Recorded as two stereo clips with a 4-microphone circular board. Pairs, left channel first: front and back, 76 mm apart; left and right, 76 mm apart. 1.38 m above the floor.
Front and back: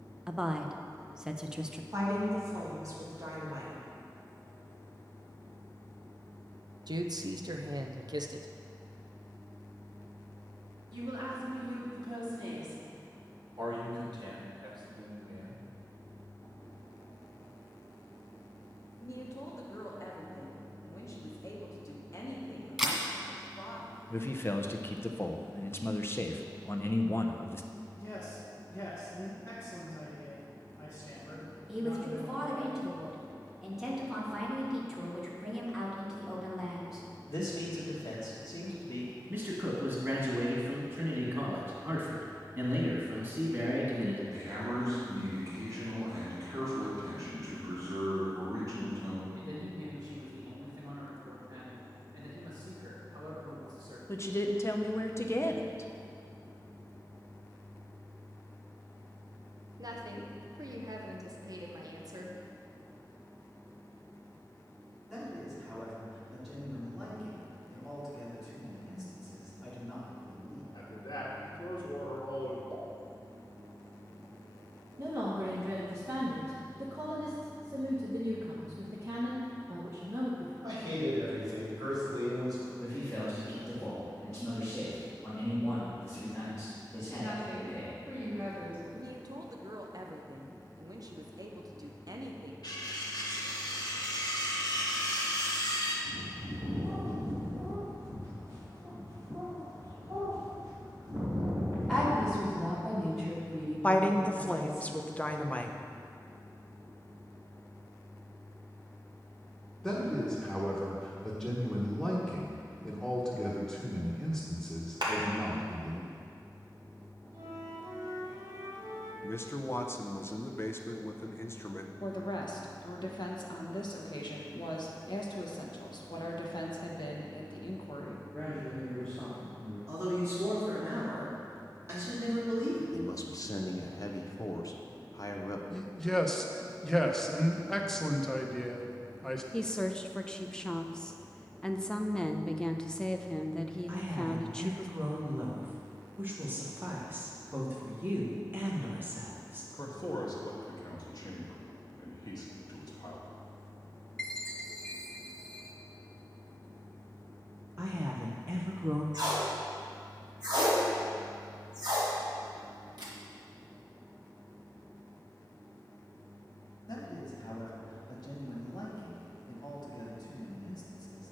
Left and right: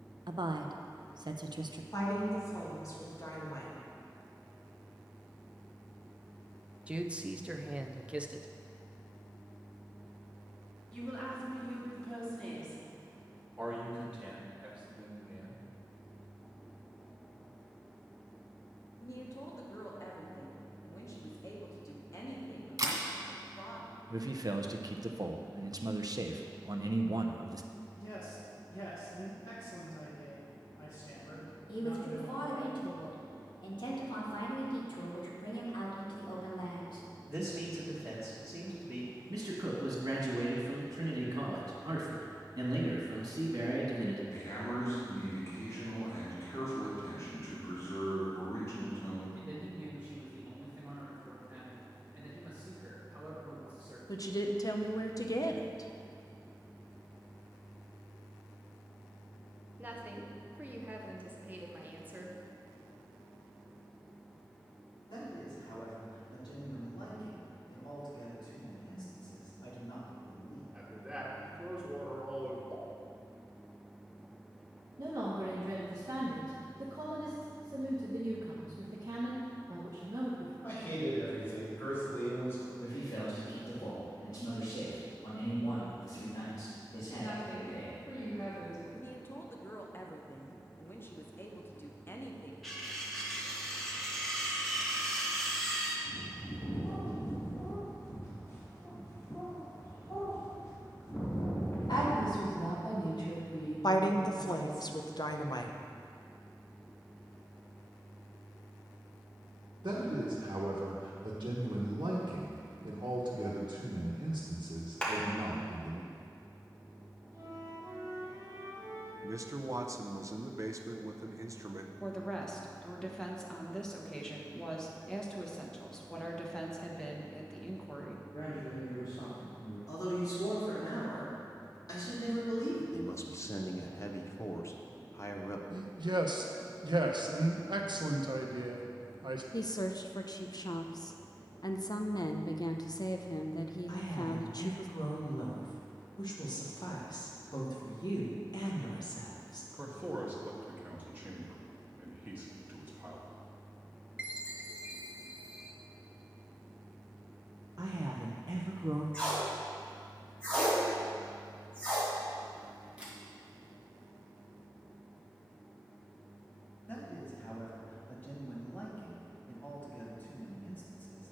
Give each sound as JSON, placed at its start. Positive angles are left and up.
{"t": 0.3, "sound": "a woman speaking", "azimuth_deg": -100, "distance_m": 0.6}
{"t": 1.9, "sound": "a woman speaking", "azimuth_deg": 135, "distance_m": 1.5}
{"t": 6.9, "sound": "a man speaking", "azimuth_deg": -165, "distance_m": 0.5}
{"t": 10.9, "sound": "a woman speaking", "azimuth_deg": 170, "distance_m": 2.0}
{"t": 13.6, "sound": "a man speaking", "azimuth_deg": -160, "distance_m": 2.0}
{"t": 19.0, "sound": "a woman speaking", "azimuth_deg": 45, "distance_m": 1.4}
{"t": 22.8, "sound": "a camera shutter", "azimuth_deg": -100, "distance_m": 1.8}
{"t": 24.1, "sound": "a man speaking", "azimuth_deg": -55, "distance_m": 0.5}
{"t": 27.7, "sound": "a man speaking", "azimuth_deg": 60, "distance_m": 1.3}
{"t": 31.7, "sound": "a woman speaking", "azimuth_deg": 95, "distance_m": 2.0}
{"t": 37.3, "sound": "a man speaking", "azimuth_deg": -25, "distance_m": 1.3}
{"t": 39.3, "sound": "a man speaking", "azimuth_deg": -120, "distance_m": 2.0}
{"t": 44.3, "sound": "a man speaking", "azimuth_deg": 140, "distance_m": 3.0}
{"t": 49.3, "sound": "a man speaking", "azimuth_deg": -150, "distance_m": 1.5}
{"t": 54.1, "sound": "a woman speaking", "azimuth_deg": 50, "distance_m": 0.7}
{"t": 59.8, "sound": "a woman speaking", "azimuth_deg": -155, "distance_m": 1.0}
{"t": 65.1, "sound": "a man speaking", "azimuth_deg": 90, "distance_m": 3.0}
{"t": 70.7, "sound": "a man speaking", "azimuth_deg": -15, "distance_m": 1.7}
{"t": 72.7, "sound": "a pop", "azimuth_deg": 100, "distance_m": 2.0}
{"t": 75.0, "sound": "a woman speaking", "azimuth_deg": -125, "distance_m": 1.0}
{"t": 80.6, "sound": "a man speaking", "azimuth_deg": 150, "distance_m": 3.0}
{"t": 82.8, "sound": "a man speaking", "azimuth_deg": 80, "distance_m": 2.0}
{"t": 87.2, "sound": "a woman speaking", "azimuth_deg": 115, "distance_m": 2.5}
{"t": 88.9, "sound": "a woman speaking", "azimuth_deg": 150, "distance_m": 0.8}
{"t": 92.6, "sound": "cutlery clinking", "azimuth_deg": 5, "distance_m": 1.3}
{"t": 96.0, "sound": "a bird", "azimuth_deg": 135, "distance_m": 3.0}
{"t": 101.9, "sound": "a woman speaking", "azimuth_deg": 90, "distance_m": 2.5}
{"t": 103.8, "sound": "a woman speaking", "azimuth_deg": 70, "distance_m": 0.6}
{"t": 109.8, "sound": "a man speaking", "azimuth_deg": -90, "distance_m": 1.1}
{"t": 115.0, "sound": "a clap", "azimuth_deg": 165, "distance_m": 1.6}
{"t": 117.3, "sound": "a flute", "azimuth_deg": -135, "distance_m": 1.2}
{"t": 119.2, "sound": "a man speaking", "azimuth_deg": -50, "distance_m": 0.5}
{"t": 122.0, "sound": "a woman speaking", "azimuth_deg": 10, "distance_m": 1.1}
{"t": 128.3, "sound": "a man speaking", "azimuth_deg": 80, "distance_m": 2.5}
{"t": 129.9, "sound": "a man speaking", "azimuth_deg": 125, "distance_m": 3.0}
{"t": 132.9, "sound": "a man speaking", "azimuth_deg": 40, "distance_m": 0.7}
{"t": 135.7, "sound": "a man speaking", "azimuth_deg": -85, "distance_m": 0.8}
{"t": 139.5, "sound": "a woman speaking", "azimuth_deg": 75, "distance_m": 0.5}
{"t": 143.9, "sound": "a woman speaking", "azimuth_deg": 115, "distance_m": 1.4}
{"t": 149.7, "sound": "a man speaking", "azimuth_deg": -25, "distance_m": 1.0}
{"t": 154.2, "sound": "a chime", "azimuth_deg": -55, "distance_m": 0.8}
{"t": 157.8, "sound": "a woman speaking", "azimuth_deg": -130, "distance_m": 0.7}
{"t": 159.1, "sound": "tape being pulled", "azimuth_deg": 160, "distance_m": 2.0}
{"t": 163.0, "sound": "a camera shutter", "azimuth_deg": -165, "distance_m": 1.7}
{"t": 166.9, "sound": "a man speaking", "azimuth_deg": 25, "distance_m": 1.7}